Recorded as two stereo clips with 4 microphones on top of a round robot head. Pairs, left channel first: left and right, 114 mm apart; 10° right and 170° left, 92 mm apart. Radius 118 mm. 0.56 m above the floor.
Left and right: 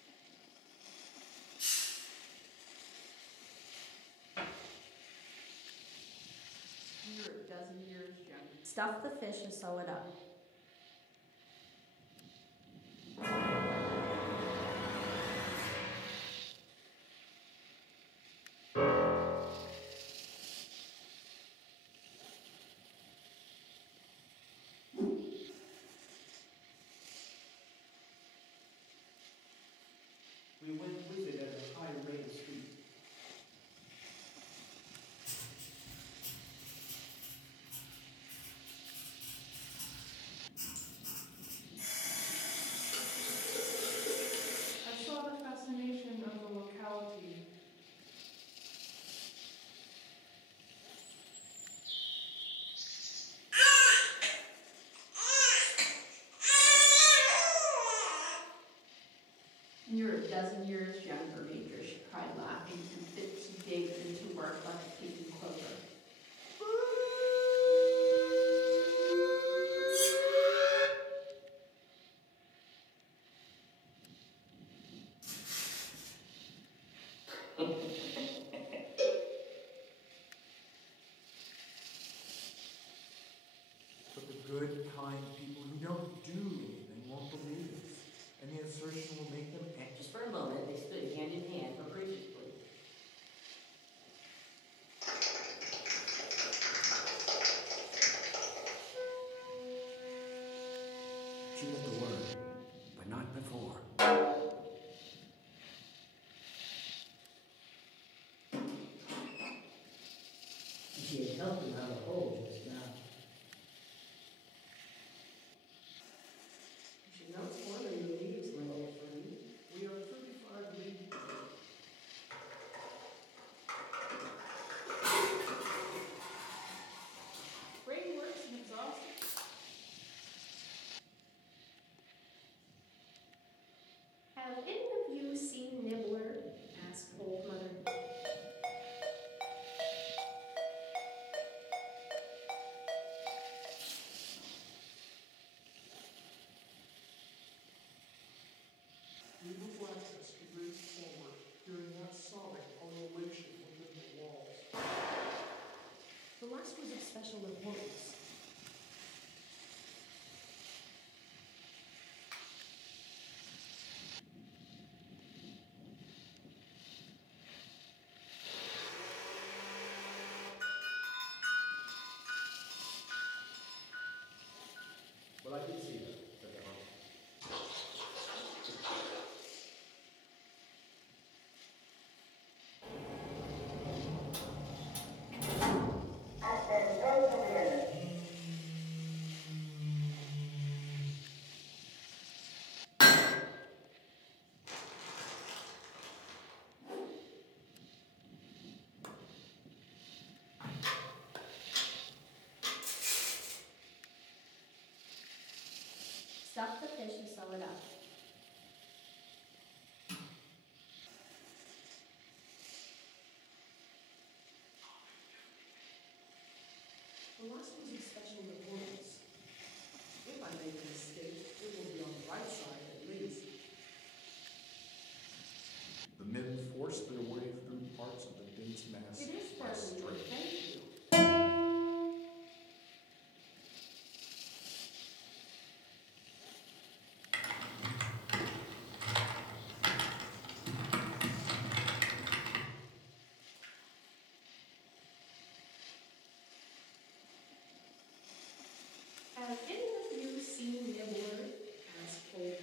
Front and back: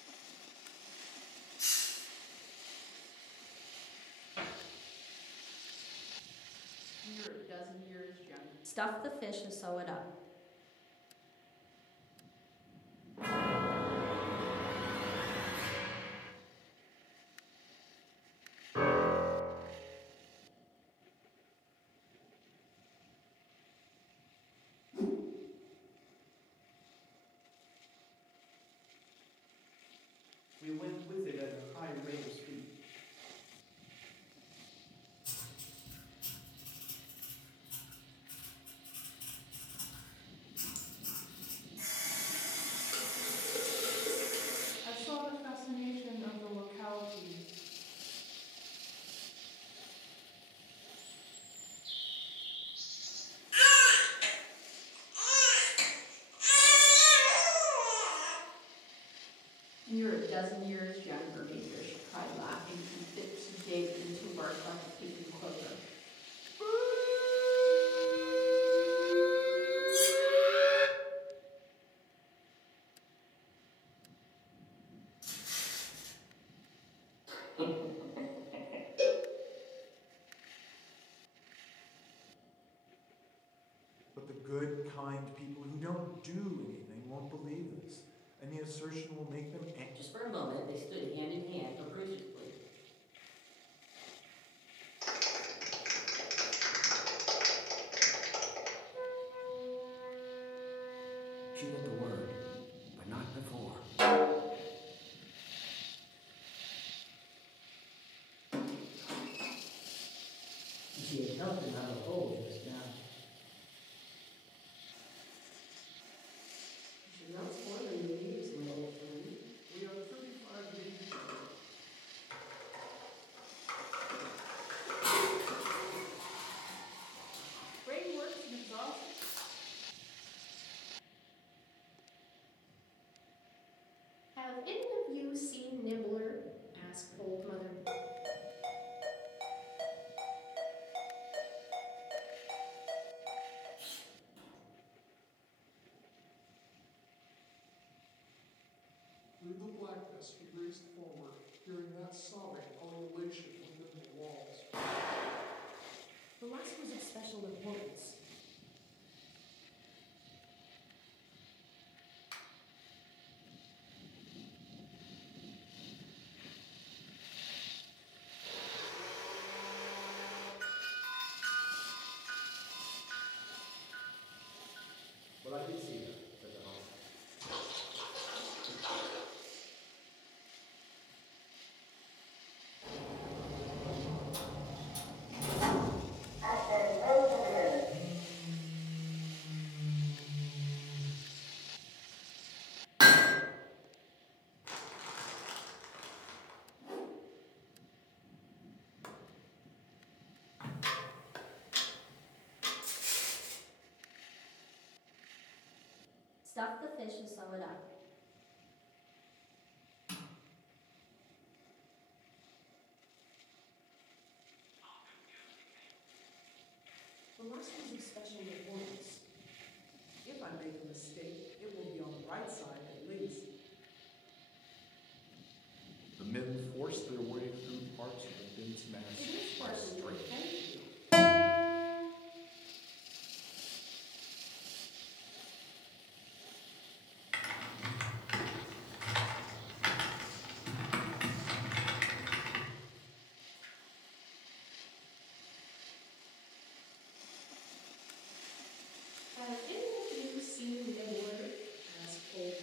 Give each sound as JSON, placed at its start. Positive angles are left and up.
{"t": 1.6, "sound": "a hiss", "azimuth_deg": 45, "distance_m": 0.8}
{"t": 4.4, "sound": "a cupboard door", "azimuth_deg": 150, "distance_m": 1.6}
{"t": 7.0, "sound": "a woman speaking", "azimuth_deg": -95, "distance_m": 0.7}
{"t": 8.7, "sound": "a woman speaking", "azimuth_deg": -85, "distance_m": 0.6}
{"t": 13.2, "sound": "a chime", "azimuth_deg": 130, "distance_m": 0.9}
{"t": 18.8, "sound": "a piano", "azimuth_deg": 120, "distance_m": 1.5}
{"t": 24.9, "sound": "a whoosh", "azimuth_deg": 50, "distance_m": 1.6}
{"t": 30.6, "sound": "a man speaking", "azimuth_deg": 60, "distance_m": 1.5}
{"t": 35.2, "sound": "writing", "azimuth_deg": 30, "distance_m": 0.9}
{"t": 41.8, "sound": "a running tap", "azimuth_deg": 115, "distance_m": 1.1}
{"t": 44.8, "sound": "a woman speaking", "azimuth_deg": -10, "distance_m": 1.1}
{"t": 51.0, "sound": "a bird", "azimuth_deg": 160, "distance_m": 1.0}
{"t": 53.5, "sound": "a baby crying", "azimuth_deg": -5, "distance_m": 1.2}
{"t": 59.9, "sound": "a woman speaking", "azimuth_deg": -10, "distance_m": 1.8}
{"t": 66.6, "sound": "a scream", "azimuth_deg": 55, "distance_m": 0.7}
{"t": 69.9, "sound": "cutlery clinking", "azimuth_deg": 50, "distance_m": 1.5}
{"t": 75.2, "sound": "an explosion", "azimuth_deg": 35, "distance_m": 1.0}
{"t": 77.3, "sound": "laughter", "azimuth_deg": -165, "distance_m": 1.9}
{"t": 79.0, "sound": "a cowbell", "azimuth_deg": -155, "distance_m": 1.5}
{"t": 84.2, "sound": "a man speaking", "azimuth_deg": 65, "distance_m": 0.6}
{"t": 90.0, "sound": "a man speaking", "azimuth_deg": 145, "distance_m": 1.6}
{"t": 95.0, "sound": "a clap", "azimuth_deg": 70, "distance_m": 1.6}
{"t": 98.9, "sound": "a flute", "azimuth_deg": 180, "distance_m": 1.3}
{"t": 101.5, "sound": "a man speaking", "azimuth_deg": -140, "distance_m": 0.6}
{"t": 104.0, "sound": "a snare drum", "azimuth_deg": 145, "distance_m": 1.0}
{"t": 108.5, "sound": "a squeak", "azimuth_deg": 80, "distance_m": 0.8}
{"t": 111.0, "sound": "a man speaking", "azimuth_deg": 25, "distance_m": 1.2}
{"t": 117.0, "sound": "a woman speaking", "azimuth_deg": 170, "distance_m": 2.0}
{"t": 119.7, "sound": "a man speaking", "azimuth_deg": -90, "distance_m": 0.9}
{"t": 121.1, "sound": "typing on a keyboard", "azimuth_deg": 25, "distance_m": 1.3}
{"t": 124.9, "sound": "dishes clattering", "azimuth_deg": 10, "distance_m": 1.0}
{"t": 127.9, "sound": "a woman speaking", "azimuth_deg": -65, "distance_m": 0.7}
{"t": 129.2, "sound": "a pop", "azimuth_deg": -140, "distance_m": 0.8}
{"t": 134.4, "sound": "a woman speaking", "azimuth_deg": -25, "distance_m": 0.9}
{"t": 137.9, "sound": "a ringtone", "azimuth_deg": -170, "distance_m": 0.6}
{"t": 143.8, "sound": "a squeak", "azimuth_deg": 180, "distance_m": 1.4}
{"t": 149.4, "sound": "a woman speaking", "azimuth_deg": -20, "distance_m": 1.0}
{"t": 154.7, "sound": "an explosion", "azimuth_deg": 50, "distance_m": 1.2}
{"t": 156.4, "sound": "a woman speaking", "azimuth_deg": 155, "distance_m": 0.7}
{"t": 162.3, "sound": "a finger snap", "azimuth_deg": -5, "distance_m": 1.2}
{"t": 168.4, "sound": "a blender", "azimuth_deg": 150, "distance_m": 1.6}
{"t": 170.6, "sound": "a doorbell", "azimuth_deg": -125, "distance_m": 1.1}
{"t": 175.4, "sound": "a man speaking", "azimuth_deg": 165, "distance_m": 0.9}
{"t": 177.4, "sound": "a splash", "azimuth_deg": 35, "distance_m": 1.0}
{"t": 182.8, "sound": "a sliding door", "azimuth_deg": -165, "distance_m": 1.7}
{"t": 187.8, "sound": "a phone buzzing", "azimuth_deg": 110, "distance_m": 1.3}
{"t": 193.0, "sound": "hammering", "azimuth_deg": 135, "distance_m": 0.9}
{"t": 194.6, "sound": "crumpling", "azimuth_deg": 60, "distance_m": 0.8}
{"t": 196.8, "sound": "a whoosh", "azimuth_deg": 35, "distance_m": 1.7}
{"t": 199.0, "sound": "chopping", "azimuth_deg": -85, "distance_m": 0.7}
{"t": 200.6, "sound": "ticking", "azimuth_deg": 45, "distance_m": 1.2}
{"t": 202.8, "sound": "an explosion", "azimuth_deg": 180, "distance_m": 1.9}
{"t": 206.4, "sound": "a woman speaking", "azimuth_deg": -175, "distance_m": 1.3}
{"t": 210.1, "sound": "tapping", "azimuth_deg": 60, "distance_m": 1.4}
{"t": 214.8, "sound": "whispering", "azimuth_deg": -105, "distance_m": 1.0}
{"t": 217.4, "sound": "a woman speaking", "azimuth_deg": 35, "distance_m": 1.3}
{"t": 220.2, "sound": "a woman speaking", "azimuth_deg": -45, "distance_m": 0.9}
{"t": 226.2, "sound": "a man speaking", "azimuth_deg": 55, "distance_m": 0.6}
{"t": 229.2, "sound": "a woman speaking", "azimuth_deg": 145, "distance_m": 0.9}
{"t": 231.1, "sound": "a guitar", "azimuth_deg": 70, "distance_m": 0.7}
{"t": 237.3, "sound": "typing on a keyboard", "azimuth_deg": -115, "distance_m": 0.6}
{"t": 243.5, "sound": "a splash", "azimuth_deg": -145, "distance_m": 1.6}
{"t": 249.3, "sound": "a woman speaking", "azimuth_deg": -160, "distance_m": 1.8}